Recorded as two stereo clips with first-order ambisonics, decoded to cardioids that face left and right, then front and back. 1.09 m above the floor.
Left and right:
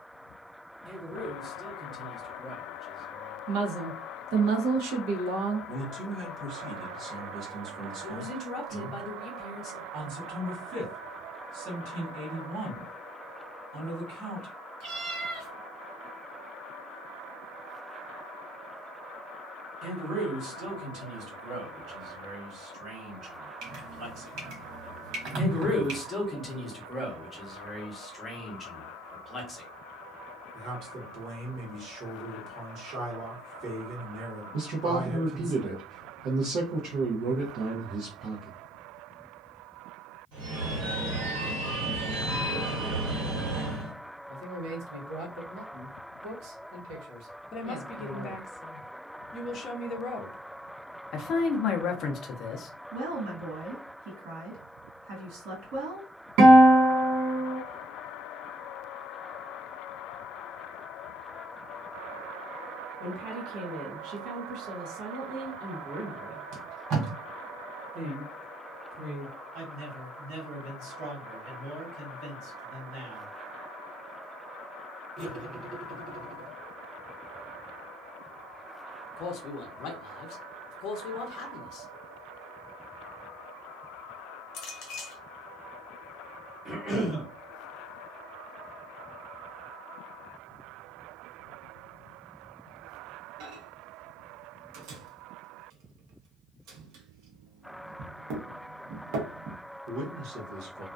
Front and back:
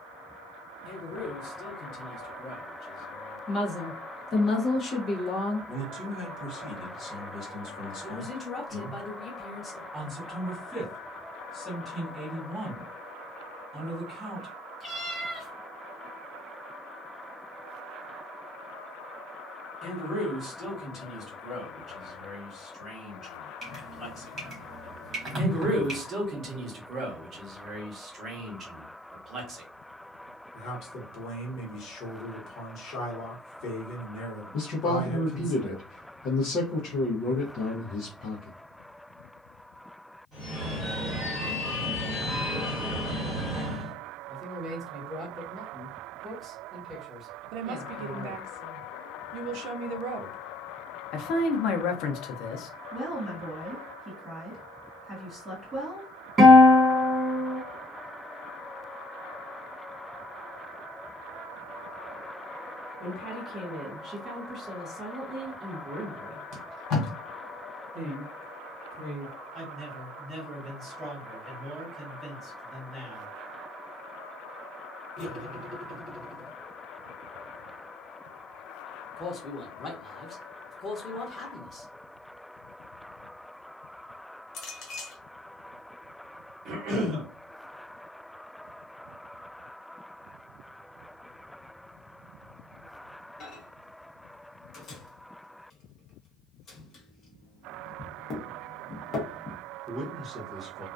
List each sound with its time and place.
0.8 s a man speaking: straight ahead, 0.7 m
3.5 s a woman speaking: 65° right, 0.8 m
5.7 s a man speaking: 45° right, 1.4 m
8.0 s a woman speaking: 70° left, 0.7 m
9.9 s a man speaking: 105° right, 1.5 m
14.8 s a cat meowing: 95° right, 1.1 m
19.8 s a man speaking: 55° right, 1.3 m
23.6 s dripping: 120° right, 1.3 m
25.4 s a man speaking: 155° left, 0.8 m
30.5 s a man speaking: 45° right, 1.1 m
34.5 s a man speaking: 50° right, 0.7 m
40.3 s a phone ringing: 100° right, 1.3 m
44.3 s a man speaking: 110° right, 1.1 m
47.5 s a woman speaking: 150° left, 0.5 m
51.1 s a man speaking: 35° left, 0.5 m
52.9 s a woman speaking: 110° right, 1.5 m
56.4 s a guitar: 105° right, 1.5 m
63.0 s a woman speaking: 110° right, 1.4 m
66.5 s tape being pulled: 45° right, 1.5 m
67.9 s a woman speaking: 120° right, 1.0 m
69.5 s a man speaking: 105° right, 1.5 m
75.2 s cutlery clinking: 45° right, 1.3 m
79.2 s a man speaking: 65° left, 0.7 m
84.5 s a clink: 45° left, 1.0 m
86.7 s a cough: 170° right, 1.0 m
93.4 s a microwave: 60° right, 0.8 m
99.9 s a man speaking: 110° right, 1.0 m